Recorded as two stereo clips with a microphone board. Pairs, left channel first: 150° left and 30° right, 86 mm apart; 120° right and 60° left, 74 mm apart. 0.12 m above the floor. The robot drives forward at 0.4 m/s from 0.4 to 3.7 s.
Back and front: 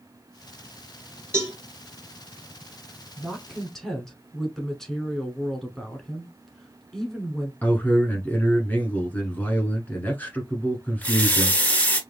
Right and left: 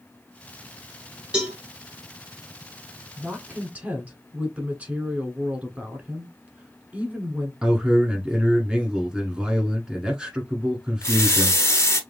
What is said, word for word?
Not content with the material world about him, even when outer and inner mingled in violent, inextricable confusion,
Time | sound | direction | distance
1.3 | a cowbell | straight ahead | 1.9 m
3.2 | a woman speaking | 50° left | 1.1 m
7.6 | a man speaking | 120° left | 1.1 m
11.0 | a running tap | 145° right | 1.2 m